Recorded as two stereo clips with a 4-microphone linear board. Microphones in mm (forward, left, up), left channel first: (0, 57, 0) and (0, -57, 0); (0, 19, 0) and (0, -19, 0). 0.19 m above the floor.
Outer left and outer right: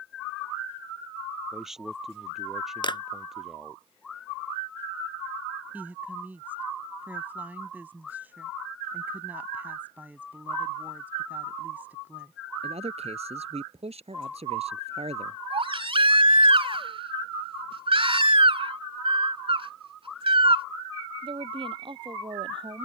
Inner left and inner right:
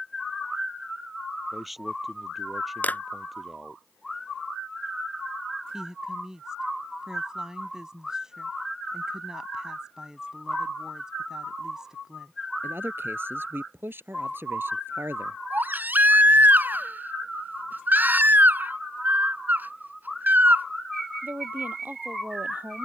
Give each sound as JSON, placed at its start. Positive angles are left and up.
{"t": 1.5, "sound": "a man speaking", "side_deg": -5}
{"t": 2.8, "sound": "a clap", "side_deg": 45}
{"t": 5.7, "sound": "a woman speaking", "side_deg": -15}
{"t": 12.6, "sound": "a man speaking", "side_deg": -70}
{"t": 15.5, "sound": "a baby crying", "side_deg": -55}
{"t": 21.2, "sound": "a woman speaking", "side_deg": -50}